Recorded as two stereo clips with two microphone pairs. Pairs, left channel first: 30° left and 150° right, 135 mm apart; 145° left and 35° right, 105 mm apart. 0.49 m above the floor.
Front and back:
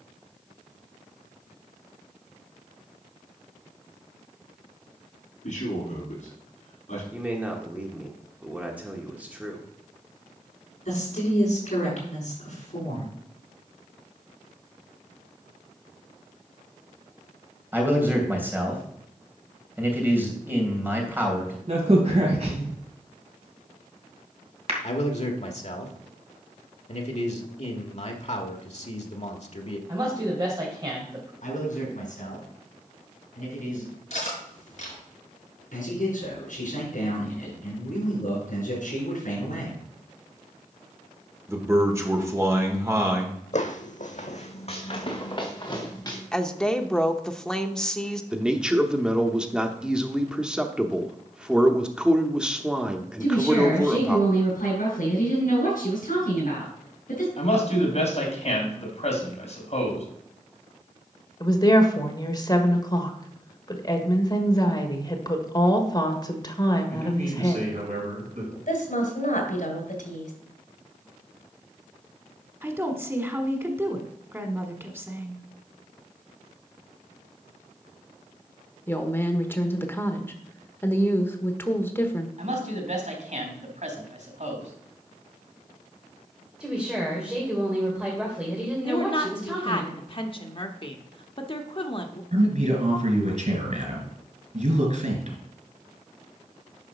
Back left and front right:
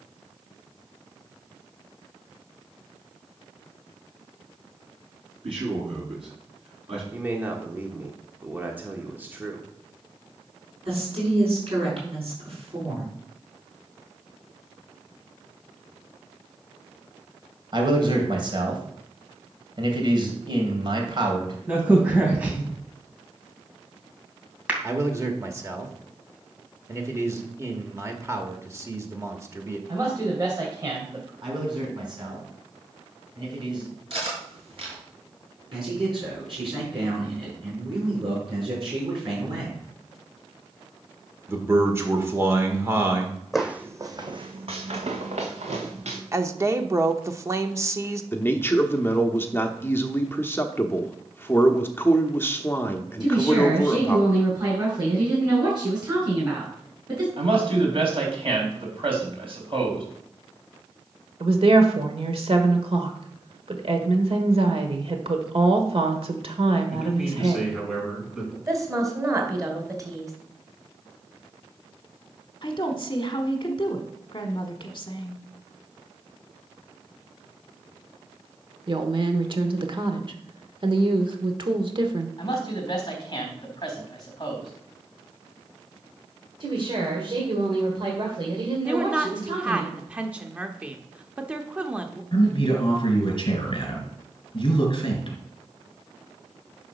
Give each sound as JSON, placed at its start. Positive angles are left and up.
{"t": 5.4, "sound": "a man speaking", "azimuth_deg": -5, "distance_m": 5.5}
{"t": 7.1, "sound": "a man speaking", "azimuth_deg": -85, "distance_m": 1.3}
{"t": 10.8, "sound": "a woman speaking", "azimuth_deg": -5, "distance_m": 6.0}
{"t": 17.7, "sound": "a man speaking", "azimuth_deg": -80, "distance_m": 2.5}
{"t": 21.7, "sound": "a crack", "azimuth_deg": -115, "distance_m": 2.5}
{"t": 24.8, "sound": "a man speaking", "azimuth_deg": 20, "distance_m": 1.2}
{"t": 29.9, "sound": "a man speaking", "azimuth_deg": -95, "distance_m": 1.9}
{"t": 31.4, "sound": "a man speaking", "azimuth_deg": 5, "distance_m": 4.5}
{"t": 34.1, "sound": "cutlery clinking", "azimuth_deg": -5, "distance_m": 4.5}
{"t": 35.7, "sound": "a man speaking", "azimuth_deg": 5, "distance_m": 4.5}
{"t": 41.5, "sound": "a man speaking", "azimuth_deg": -95, "distance_m": 1.7}
{"t": 43.5, "sound": "footsteps", "azimuth_deg": 55, "distance_m": 1.1}
{"t": 46.3, "sound": "a woman speaking", "azimuth_deg": -50, "distance_m": 0.7}
{"t": 48.3, "sound": "a man speaking", "azimuth_deg": 135, "distance_m": 0.8}
{"t": 53.2, "sound": "a woman speaking", "azimuth_deg": 15, "distance_m": 4.5}
{"t": 57.4, "sound": "a man speaking", "azimuth_deg": -5, "distance_m": 3.5}
{"t": 61.4, "sound": "a woman speaking", "azimuth_deg": -25, "distance_m": 1.5}
{"t": 66.9, "sound": "a man speaking", "azimuth_deg": -125, "distance_m": 4.0}
{"t": 68.7, "sound": "a woman speaking", "azimuth_deg": 20, "distance_m": 2.5}
{"t": 72.6, "sound": "a woman speaking", "azimuth_deg": 140, "distance_m": 1.3}
{"t": 78.9, "sound": "a woman speaking", "azimuth_deg": -40, "distance_m": 1.2}
{"t": 82.4, "sound": "a man speaking", "azimuth_deg": -170, "distance_m": 3.5}
{"t": 86.6, "sound": "a woman speaking", "azimuth_deg": -70, "distance_m": 2.0}
{"t": 88.8, "sound": "a woman speaking", "azimuth_deg": 35, "distance_m": 0.9}
{"t": 92.3, "sound": "a man speaking", "azimuth_deg": -175, "distance_m": 3.0}